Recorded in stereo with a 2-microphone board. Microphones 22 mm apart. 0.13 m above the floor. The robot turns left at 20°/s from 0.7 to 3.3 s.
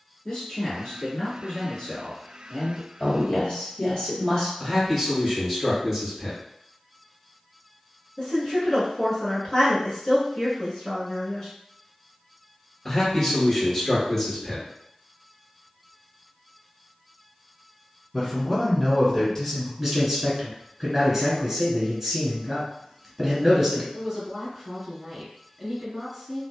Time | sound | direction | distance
0.2 | a man speaking | 145° left | 1.4 m
3.0 | a woman speaking | 50° left (ahead or behind) | 1.7 m
4.6 | a man speaking | centre (ahead or behind) | 1.8 m
8.2 | a woman speaking | 30° left (ahead or behind) | 1.3 m
12.8 | a man speaking | 20° left (ahead or behind) | 1.6 m
18.1 | a man speaking | 25° left (ahead or behind) | 1.5 m
19.8 | a man speaking | 15° right (ahead or behind) | 1.1 m
23.9 | a woman speaking | 15° right (ahead or behind) | 1.2 m